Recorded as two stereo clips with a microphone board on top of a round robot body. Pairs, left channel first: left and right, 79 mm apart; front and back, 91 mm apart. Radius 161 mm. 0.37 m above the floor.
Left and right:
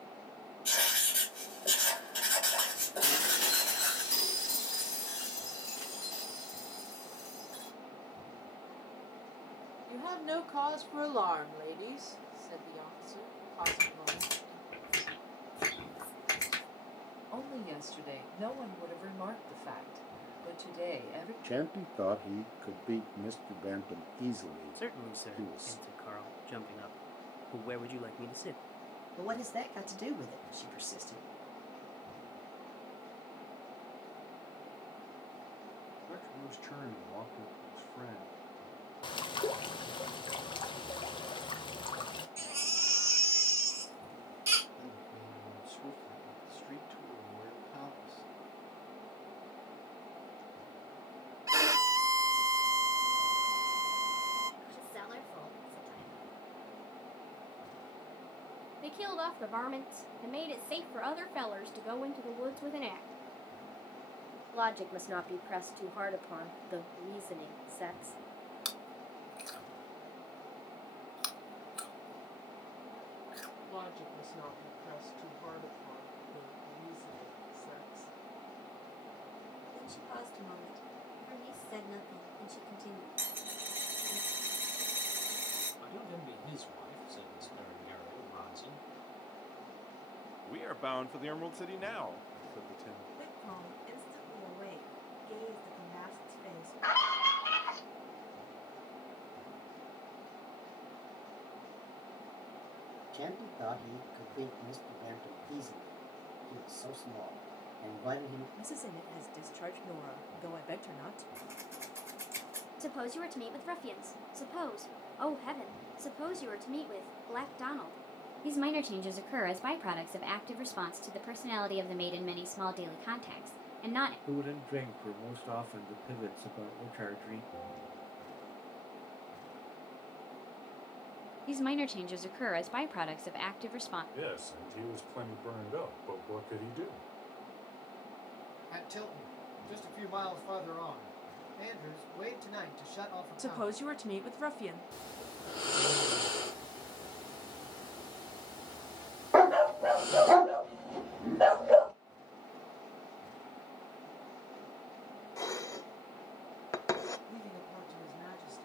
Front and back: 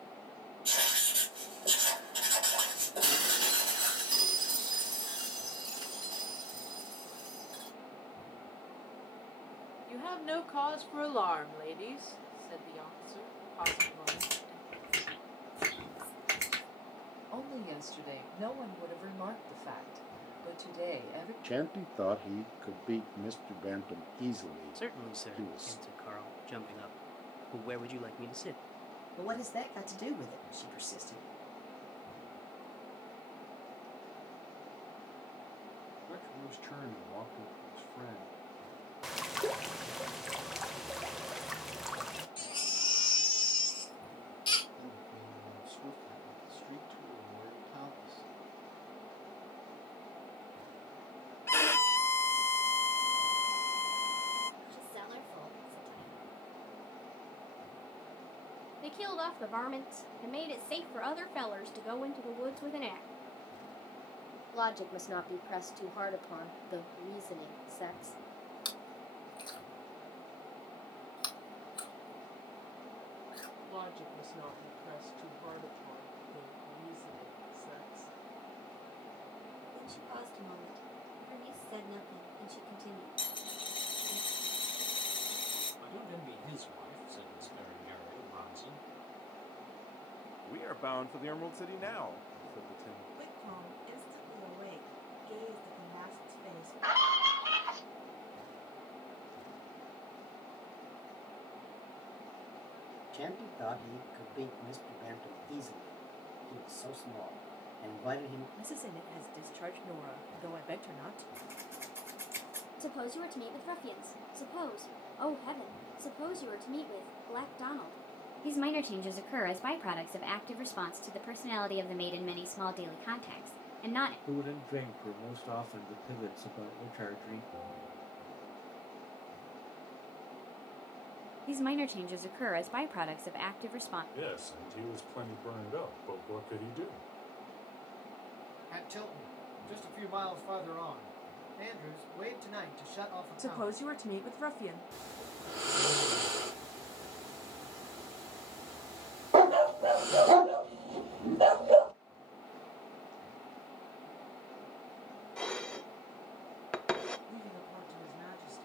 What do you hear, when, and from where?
0.7 s writing: 160° left, 3 m
3.0 s dishes clattering: 140° left, 2.5 m
9.9 s a woman speaking: 70° right, 1.7 m
13.6 s a pop: 125° left, 2.5 m
17.3 s a woman speaking: 140° right, 1.7 m
21.4 s a man speaking: 110° right, 0.8 m
24.8 s a man speaking: 70° left, 0.8 m
29.2 s a man speaking: 45° right, 1.7 m
36.1 s a man speaking: 55° left, 1.8 m
39.0 s a bird: 95° left, 0.7 m
42.4 s a baby crying: 30° right, 1.5 m
44.8 s a man speaking: 155° left, 3.5 m
51.5 s a violin: 55° right, 0.5 m
54.6 s a woman speaking: 165° left, 3.5 m
58.8 s a woman speaking: 60° right, 1.4 m
64.5 s a woman speaking: 30° right, 1.3 m
68.7 s chewing: straight ahead, 2.5 m
73.7 s a woman speaking: 160° left, 3.5 m
79.7 s a woman speaking: 140° left, 4 m
83.2 s a dropped coin: 25° right, 1.3 m
85.8 s a man speaking: 120° left, 3 m
90.5 s a man speaking: 5° left, 0.8 m
93.2 s a woman speaking: 155° left, 4 m
96.8 s a scream: 135° left, 2.0 m
103.1 s a man speaking: 80° right, 1.9 m
108.5 s a woman speaking: 125° left, 1.1 m
111.3 s scissors: 125° right, 1.5 m
112.8 s a woman speaking: 10° left, 1.5 m
118.4 s a woman speaking: 50° right, 1.2 m
124.3 s a man speaking: 35° right, 1.7 m
127.5 s a bell: 125° left, 3.5 m
131.5 s a woman speaking: 155° left, 0.8 m
134.1 s a man speaking: 50° right, 2 m
138.7 s a man speaking: 120° left, 3 m
143.4 s a woman speaking: straight ahead, 1.3 m
144.9 s snoring: 125° left, 2.5 m
149.3 s a dog barking: 165° right, 0.6 m
155.4 s dishes clattering: 75° left, 0.7 m
157.3 s a woman speaking: 125° left, 4.5 m